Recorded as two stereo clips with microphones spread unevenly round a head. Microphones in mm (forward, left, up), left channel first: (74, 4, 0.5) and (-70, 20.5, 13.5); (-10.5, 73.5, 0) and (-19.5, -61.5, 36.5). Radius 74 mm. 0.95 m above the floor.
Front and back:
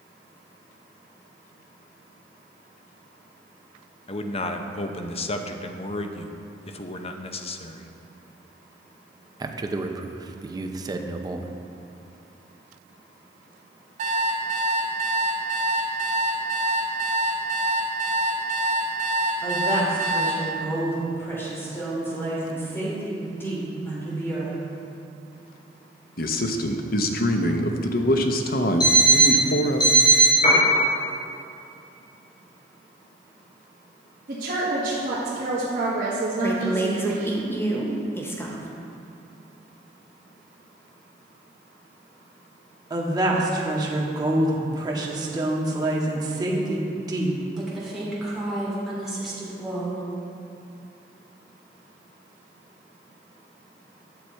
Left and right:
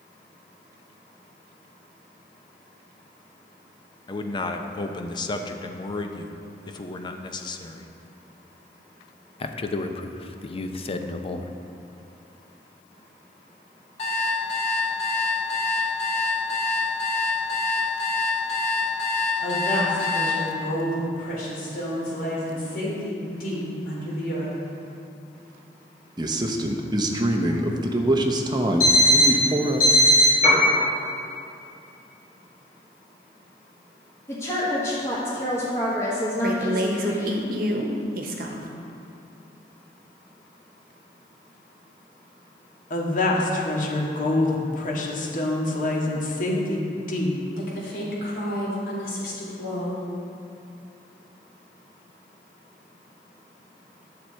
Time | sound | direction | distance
4.1 | a man speaking | 40° left | 0.6 m
9.4 | a man speaking | 110° left | 0.7 m
14.0 | an alarm clock | 135° left | 2.5 m
19.4 | a woman speaking | 70° left | 3 m
26.2 | a man speaking | 25° right | 0.7 m
28.8 | an alarm clock | 55° left | 3 m
30.4 | a piano | 35° left | 3 m
34.3 | a woman speaking | 150° left | 1.6 m
36.4 | a woman speaking | 75° right | 1.2 m
42.9 | a woman speaking | 110° left | 1.5 m
47.6 | a woman speaking | 85° left | 3 m